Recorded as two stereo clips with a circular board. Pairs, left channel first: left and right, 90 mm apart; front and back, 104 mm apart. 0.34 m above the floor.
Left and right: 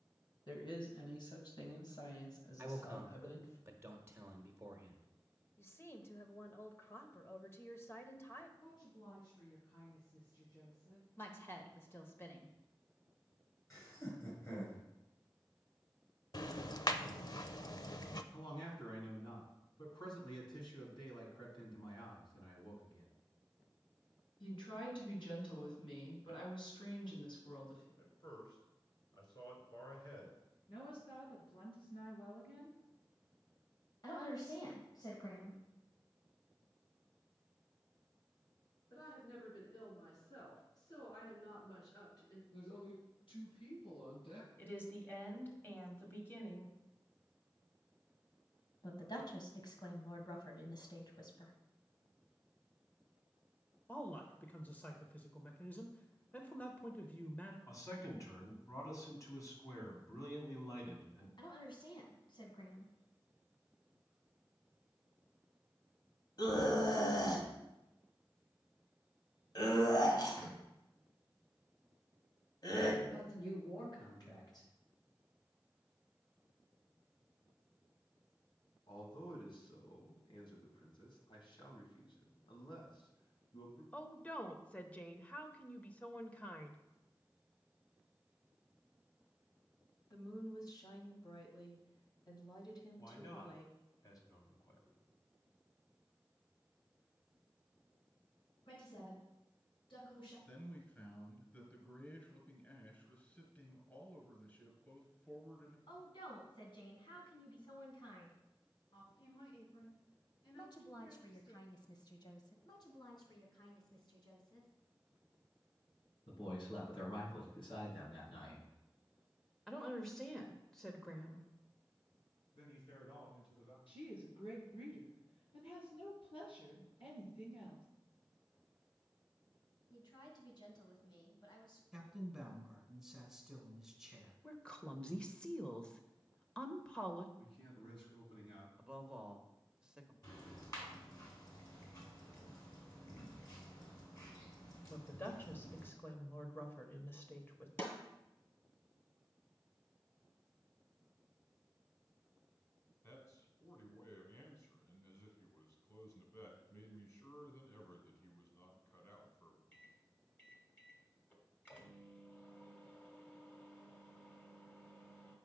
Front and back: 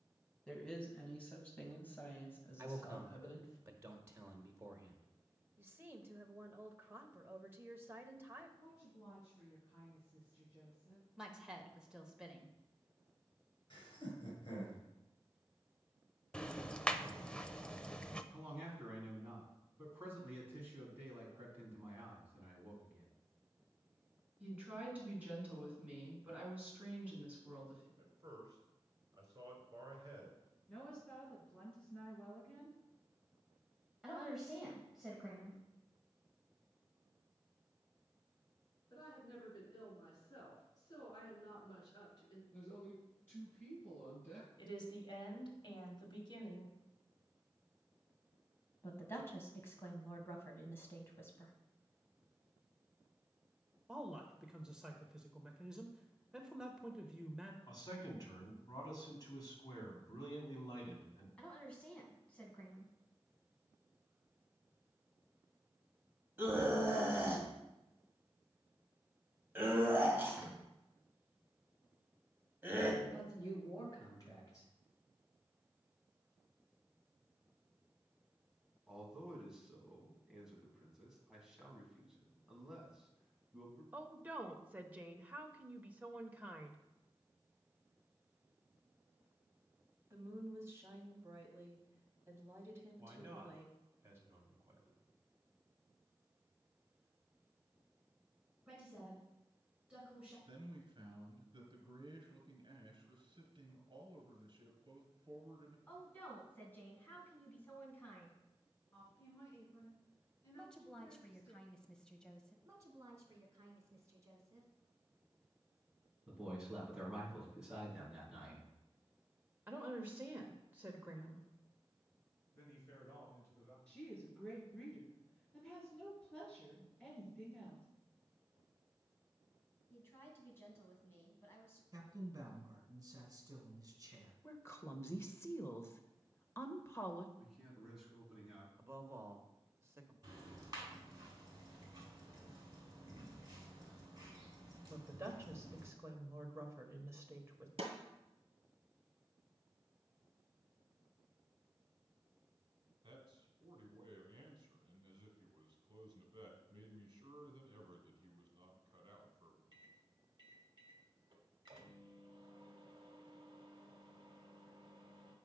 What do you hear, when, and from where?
0.5 s a woman speaking: 80° left, 3 m; by 3.6 s 45° left, 1.9 m
2.6 s a man speaking: 130° right, 1.1 m
5.6 s a woman speaking: 125° left, 0.9 m
8.6 s a woman speaking: 60° left, 3 m
11.2 s a woman speaking: 105° left, 1.3 m
13.7 s laughter: 35° left, 4.5 m
16.3 s ticking: 75° left, 0.5 m
18.3 s a man speaking: 110° left, 3 m
24.4 s a woman speaking: 105° left, 4 m
28.0 s a man speaking: 125° left, 3.5 m
30.7 s a woman speaking: 75° left, 5 m
34.0 s a woman speaking: 95° left, 1.8 m
38.9 s a woman speaking: 50° left, 4.5 m
42.5 s a woman speaking: 70° left, 5 m
44.6 s a woman speaking: 30° left, 2 m
48.8 s a woman speaking: 65° left, 2 m
53.9 s a man speaking: 110° left, 1.0 m
57.7 s a man speaking: 45° left, 3 m
61.4 s a woman speaking: 75° left, 2.5 m
66.4 s a scream: 115° left, 2 m
73.0 s a man speaking: 55° left, 4.5 m
78.9 s a man speaking: 95° left, 3 m
83.9 s a woman speaking: 135° left, 0.9 m
90.1 s a woman speaking: 120° left, 2 m
93.0 s a man speaking: 120° left, 2.5 m
98.7 s a woman speaking: 95° left, 4.5 m
100.5 s a man speaking: 155° left, 2.5 m
105.9 s a woman speaking: 70° left, 3 m
108.9 s a woman speaking: 60° left, 4.5 m
110.5 s a woman speaking: 80° left, 1.6 m
112.7 s a woman speaking: 120° left, 2.5 m
116.3 s a man speaking: 95° left, 3 m
119.7 s a woman speaking: 165° left, 0.9 m
122.5 s a man speaking: 60° left, 4.5 m
123.9 s a woman speaking: 80° left, 5 m
129.9 s a woman speaking: 65° left, 2.5 m
131.9 s a man speaking: 170° right, 1.7 m
134.4 s a woman speaking: 25° left, 1.0 m
137.4 s a man speaking: 95° left, 4 m
138.8 s a man speaking: 160° right, 0.9 m
140.2 s ticking: 130° left, 3.5 m
144.9 s a woman speaking: 135° left, 1.4 m
147.8 s a snare drum: 150° left, 2 m
153.0 s a man speaking: 140° left, 2 m
159.7 s a microwave: 150° left, 1.5 m